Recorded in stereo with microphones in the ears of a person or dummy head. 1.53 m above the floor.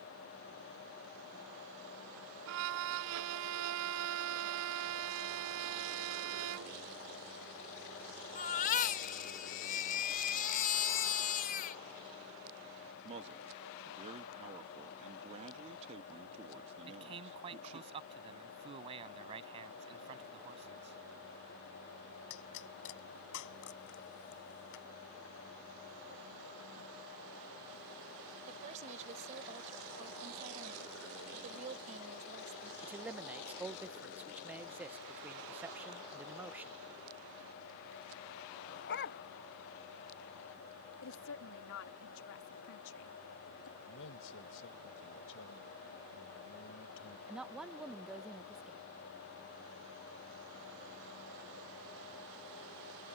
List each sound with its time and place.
2.5 s a violin: 65° right (ahead or behind)
8.3 s a baby crying: 45° left (ahead or behind)
13.0 s a man speaking: 35° right (ahead or behind)
16.9 s a man speaking: 30° right (ahead or behind)
22.3 s a pop: 70° left (ahead or behind)
28.4 s a woman speaking: 40° right (ahead or behind)
32.8 s a man speaking: 10° right (ahead or behind)
38.7 s a dog barking: 60° left (ahead or behind)
41.0 s a woman speaking: 65° left (ahead or behind)
43.8 s a man speaking: 65° left (ahead or behind)
47.3 s a woman speaking: 5° right (ahead or behind)